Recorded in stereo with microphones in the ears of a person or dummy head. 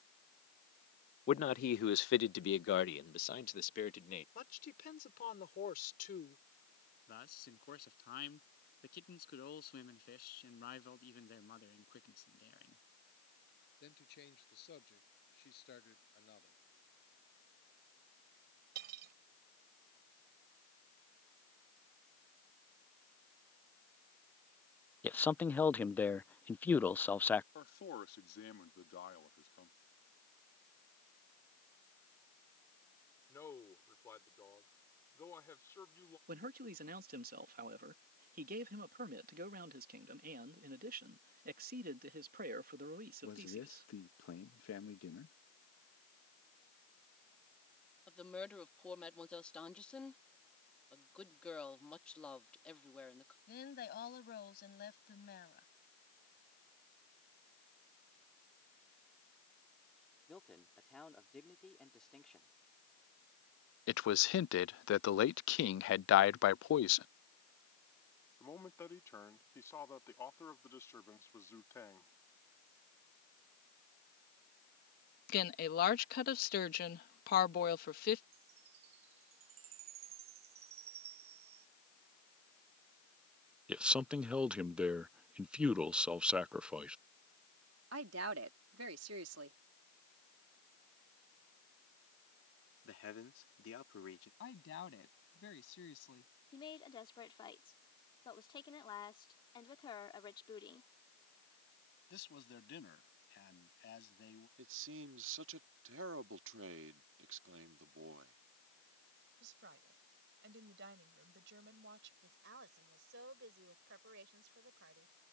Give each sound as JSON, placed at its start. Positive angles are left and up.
{"t": 1.3, "sound": "a man speaking", "side_deg": 35}
{"t": 4.3, "sound": "a woman speaking", "side_deg": 55}
{"t": 7.1, "sound": "a man speaking", "side_deg": 60}
{"t": 13.8, "sound": "a man speaking", "side_deg": 65}
{"t": 18.8, "sound": "cutlery clinking", "side_deg": -60}
{"t": 25.0, "sound": "a man speaking", "side_deg": 10}
{"t": 27.6, "sound": "a man speaking", "side_deg": 60}
{"t": 33.3, "sound": "a man speaking", "side_deg": 15}
{"t": 36.3, "sound": "a man speaking", "side_deg": -50}
{"t": 43.2, "sound": "a man speaking", "side_deg": 80}
{"t": 48.1, "sound": "a woman speaking", "side_deg": 10}
{"t": 53.5, "sound": "a woman speaking", "side_deg": 60}
{"t": 60.3, "sound": "a man speaking", "side_deg": 5}
{"t": 63.9, "sound": "a man speaking", "side_deg": 75}
{"t": 68.4, "sound": "a man speaking", "side_deg": 15}
{"t": 75.3, "sound": "a woman speaking", "side_deg": 60}
{"t": 78.3, "sound": "a chime", "side_deg": -35}
{"t": 83.7, "sound": "a man speaking", "side_deg": -5}
{"t": 87.9, "sound": "a woman speaking", "side_deg": -80}
{"t": 92.8, "sound": "a man speaking", "side_deg": 85}
{"t": 94.4, "sound": "a woman speaking", "side_deg": 80}
{"t": 96.5, "sound": "a woman speaking", "side_deg": 25}
{"t": 102.1, "sound": "a man speaking", "side_deg": 70}
{"t": 104.6, "sound": "a man speaking", "side_deg": -80}
{"t": 109.4, "sound": "a woman speaking", "side_deg": -70}
{"t": 112.2, "sound": "a woman speaking", "side_deg": -70}